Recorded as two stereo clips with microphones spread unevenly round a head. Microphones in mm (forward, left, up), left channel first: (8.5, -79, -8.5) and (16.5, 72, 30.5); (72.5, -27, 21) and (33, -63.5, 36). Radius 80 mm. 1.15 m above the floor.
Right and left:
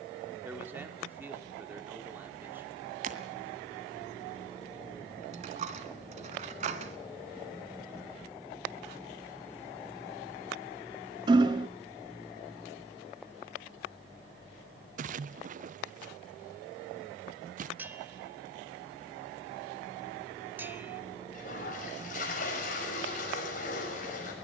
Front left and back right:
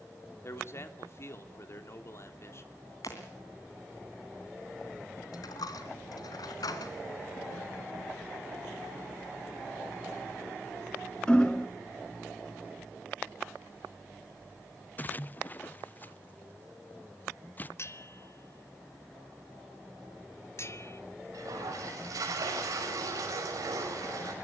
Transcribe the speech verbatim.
There was ample field for their noble ambition.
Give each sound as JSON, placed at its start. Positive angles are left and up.
{"t": 0.4, "sound": "a man speaking", "azimuth_deg": 10, "distance_m": 3.0}
{"t": 3.0, "sound": "breaking glass", "azimuth_deg": 115, "distance_m": 2.0}
{"t": 5.2, "sound": "a dropped coin", "azimuth_deg": 55, "distance_m": 2.5}
{"t": 11.3, "sound": "hammering", "azimuth_deg": 135, "distance_m": 0.6}
{"t": 15.0, "sound": "a splash", "azimuth_deg": 50, "distance_m": 0.6}
{"t": 17.8, "sound": "a bell", "azimuth_deg": 5, "distance_m": 1.4}
{"t": 21.3, "sound": "a toilet flushing", "azimuth_deg": -135, "distance_m": 6.5}